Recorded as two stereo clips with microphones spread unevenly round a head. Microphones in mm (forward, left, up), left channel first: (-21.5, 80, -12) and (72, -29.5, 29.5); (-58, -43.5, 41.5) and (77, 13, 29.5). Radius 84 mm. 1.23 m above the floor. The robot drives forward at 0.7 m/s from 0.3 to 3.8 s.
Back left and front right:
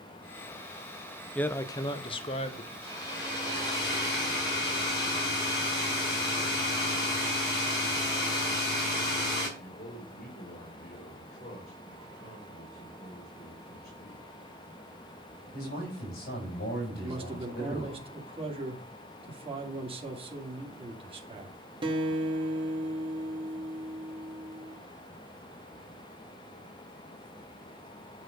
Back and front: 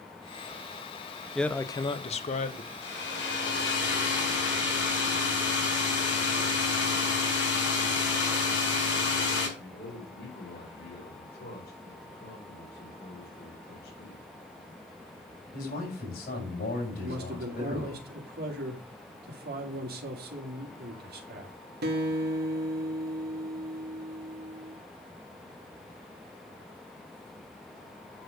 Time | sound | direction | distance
1.4 | a man speaking | 105° left | 0.5 m
2.8 | a hair dryer | 160° right | 5.5 m
9.6 | a man speaking | 175° left | 4 m
15.5 | a man speaking | 165° left | 5.5 m
17.0 | a man speaking | 5° left | 2.5 m
21.8 | a guitar | 10° left | 1.8 m